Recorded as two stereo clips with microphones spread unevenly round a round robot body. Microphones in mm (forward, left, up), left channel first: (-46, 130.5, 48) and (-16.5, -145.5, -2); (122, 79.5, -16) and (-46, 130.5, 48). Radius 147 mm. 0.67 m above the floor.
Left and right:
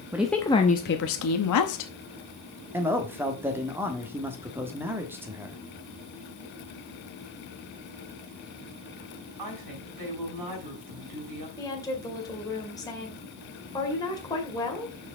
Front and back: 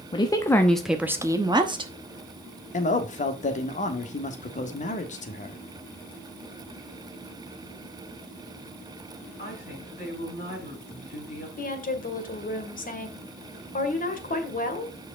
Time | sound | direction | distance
0.1 | a woman speaking | 15° right | 0.9 m
2.7 | a man speaking | 10° right | 1.4 m
9.4 | a woman speaking | 75° right | 5 m
11.6 | a woman speaking | 15° left | 2 m